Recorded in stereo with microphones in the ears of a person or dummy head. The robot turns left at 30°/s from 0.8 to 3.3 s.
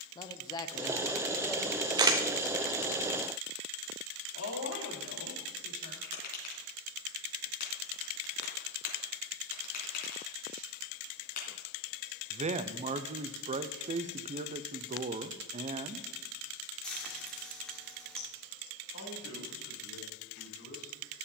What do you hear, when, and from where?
0.1 s a man speaking: 20° left (ahead or behind), 0.6 m; by 1.8 s 5° right (ahead or behind), 0.6 m
2.0 s a camera shutter: 20° right (ahead or behind), 0.6 m; by 2.2 s 15° right (ahead or behind), 0.6 m
4.3 s a woman speaking: 75° left (ahead or behind), 3.5 m
6.0 s tapping: 45° left (ahead or behind), 3 m
12.3 s a man speaking: 35° right (ahead or behind), 0.5 m
16.8 s frying: centre (ahead or behind), 1.6 m
18.9 s a man speaking: 75° left (ahead or behind), 4.5 m